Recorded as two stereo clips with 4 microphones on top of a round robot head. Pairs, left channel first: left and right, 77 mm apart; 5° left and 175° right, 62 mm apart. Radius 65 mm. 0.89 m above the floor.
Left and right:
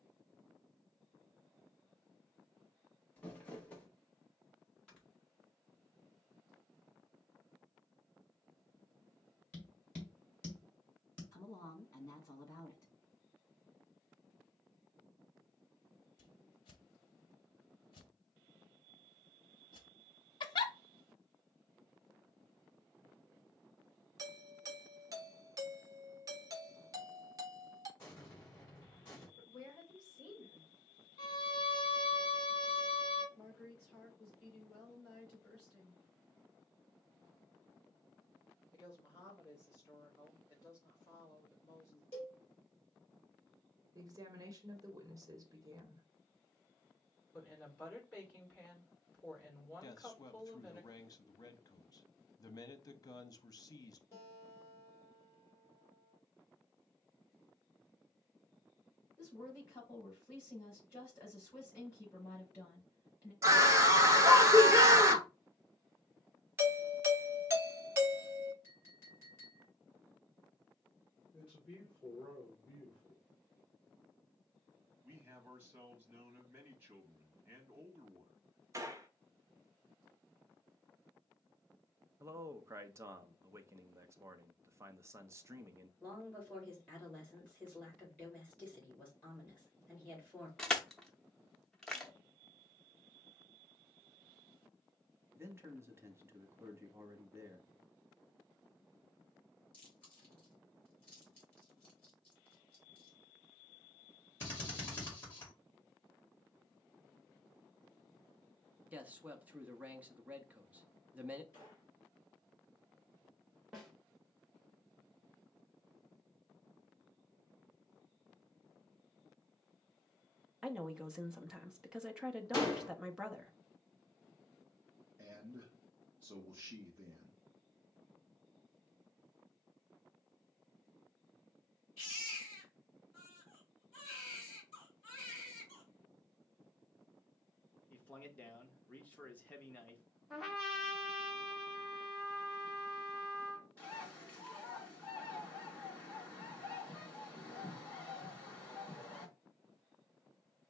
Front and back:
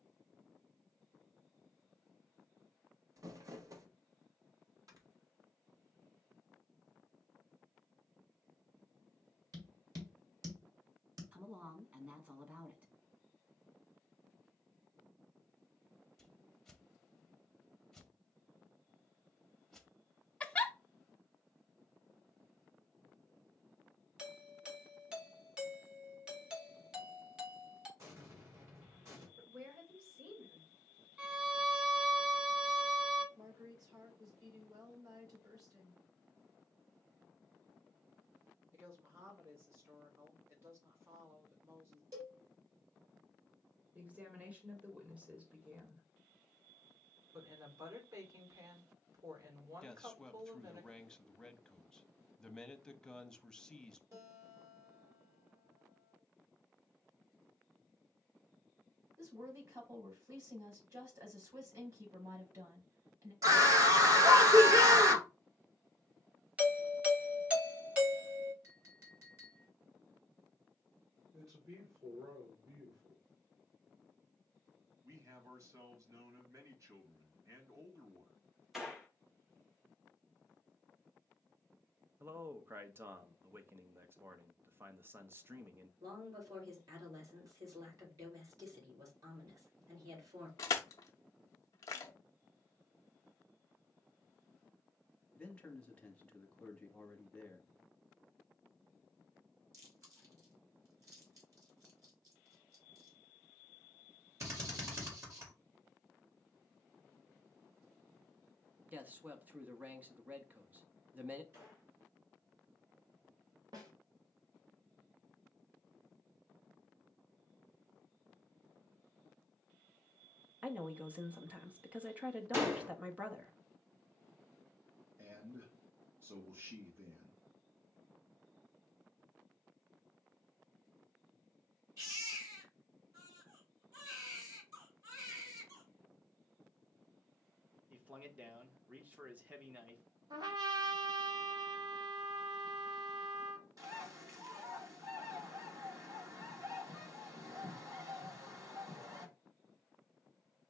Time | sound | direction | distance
3.2 | crumpling | 160° left | 0.8 m
4.9 | snoring | 165° left | 1.4 m
9.5 | tapping | 165° left | 2.5 m
11.3 | a woman speaking | 125° left | 1.5 m
16.2 | a whoosh | 90° left | 0.8 m
20.4 | a giggle | 75° left | 0.6 m
24.2 | a doorbell | 100° right | 1.0 m
28.0 | an explosion | 155° left | 3 m
29.4 | a woman speaking | 150° left | 1.8 m
31.2 | a violin | 115° left | 1.1 m
33.4 | a woman speaking | 165° left | 3 m
38.7 | a woman speaking | 145° left | 3 m
42.1 | a cowbell | 155° left | 2.0 m
44.0 | a woman speaking | 110° right | 1.1 m
47.3 | a woman speaking | 160° left | 2 m
49.8 | a man speaking | 80° left | 0.8 m
54.1 | a guitar | 145° left | 1.8 m
59.2 | a woman speaking | 150° left | 3.5 m
63.4 | a scream | 140° right | 0.8 m
66.6 | a doorbell | 120° right | 1.5 m
68.6 | a clink | 150° left | 1.6 m
71.3 | a man speaking | 165° left | 2.5 m
75.0 | a man speaking | 160° right | 1.3 m
78.7 | a gunshot | 95° right | 0.9 m
82.2 | a man speaking | 130° right | 0.6 m
86.0 | a woman speaking | 165° left | 2 m
90.6 | crushing | 10° left | 0.6 m
95.3 | a man speaking | 60° right | 1.1 m
99.7 | chewing | 160° left | 2.5 m
104.4 | a drill | 155° left | 2 m
108.9 | a man speaking | 140° right | 0.8 m
111.5 | a gunshot | 145° left | 3.5 m
113.7 | a snare drum | 175° right | 1.1 m
120.6 | a woman speaking | 155° right | 0.8 m
122.5 | a door slam | 140° left | 3 m
125.2 | a man speaking | 140° right | 0.8 m
132.0 | a baby crying | 160° left | 3.5 m
137.9 | a man speaking | 140° left | 1.0 m
140.3 | a trumpet | straight behind | 0.7 m
143.8 | a bird | 160° left | 1.3 m